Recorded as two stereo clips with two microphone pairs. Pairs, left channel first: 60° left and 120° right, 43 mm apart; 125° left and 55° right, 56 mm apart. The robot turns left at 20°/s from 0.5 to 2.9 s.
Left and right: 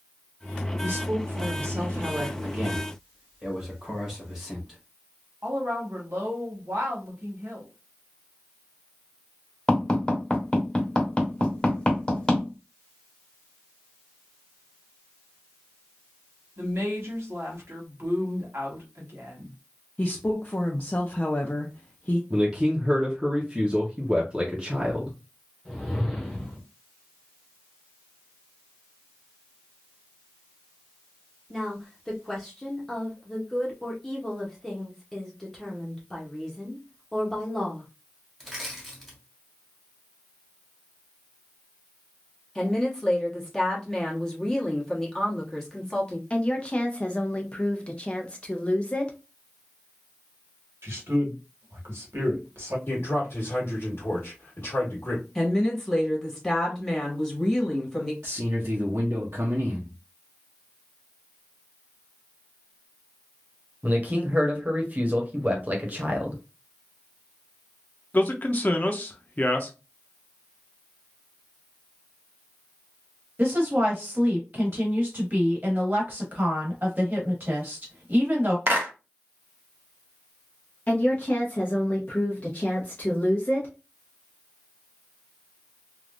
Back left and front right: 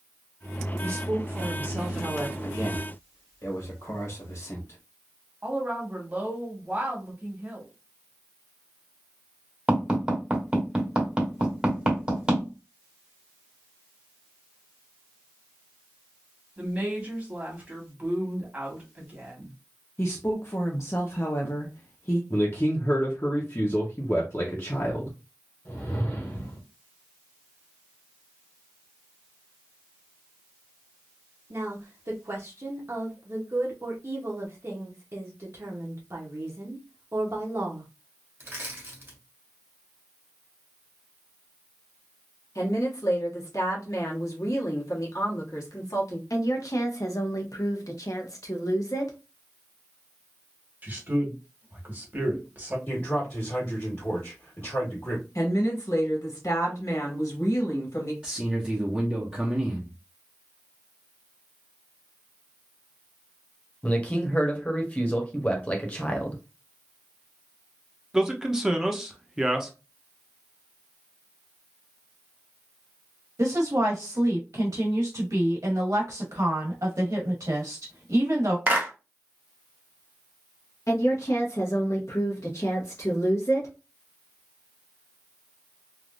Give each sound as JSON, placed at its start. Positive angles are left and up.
{"t": 0.8, "sound": "a woman speaking", "azimuth_deg": -90, "distance_m": 1.0}
{"t": 2.4, "sound": "a man speaking", "azimuth_deg": 170, "distance_m": 1.2}
{"t": 5.4, "sound": "a woman speaking", "azimuth_deg": -115, "distance_m": 1.5}
{"t": 9.7, "sound": "tapping", "azimuth_deg": 5, "distance_m": 1.1}
{"t": 16.6, "sound": "a woman speaking", "azimuth_deg": -115, "distance_m": 1.5}
{"t": 20.0, "sound": "a woman speaking", "azimuth_deg": 100, "distance_m": 0.5}
{"t": 22.3, "sound": "a man speaking", "azimuth_deg": 165, "distance_m": 0.8}
{"t": 25.6, "sound": "a whoosh", "azimuth_deg": 135, "distance_m": 1.2}
{"t": 31.5, "sound": "a woman speaking", "azimuth_deg": -15, "distance_m": 0.9}
{"t": 38.4, "sound": "crushing", "azimuth_deg": -30, "distance_m": 1.5}
{"t": 42.5, "sound": "a woman speaking", "azimuth_deg": 135, "distance_m": 1.1}
{"t": 46.3, "sound": "a woman speaking", "azimuth_deg": 120, "distance_m": 0.8}
{"t": 50.8, "sound": "a man speaking", "azimuth_deg": -110, "distance_m": 1.5}
{"t": 52.9, "sound": "a man speaking", "azimuth_deg": 80, "distance_m": 1.3}
{"t": 55.4, "sound": "a woman speaking", "azimuth_deg": 140, "distance_m": 1.7}
{"t": 58.2, "sound": "a man speaking", "azimuth_deg": -125, "distance_m": 0.8}
{"t": 63.8, "sound": "a man speaking", "azimuth_deg": -170, "distance_m": 1.0}
{"t": 68.1, "sound": "a man speaking", "azimuth_deg": 20, "distance_m": 0.7}
{"t": 73.4, "sound": "a woman speaking", "azimuth_deg": -75, "distance_m": 1.4}
{"t": 78.7, "sound": "a clap", "azimuth_deg": -105, "distance_m": 0.9}
{"t": 80.9, "sound": "a woman speaking", "azimuth_deg": 105, "distance_m": 0.9}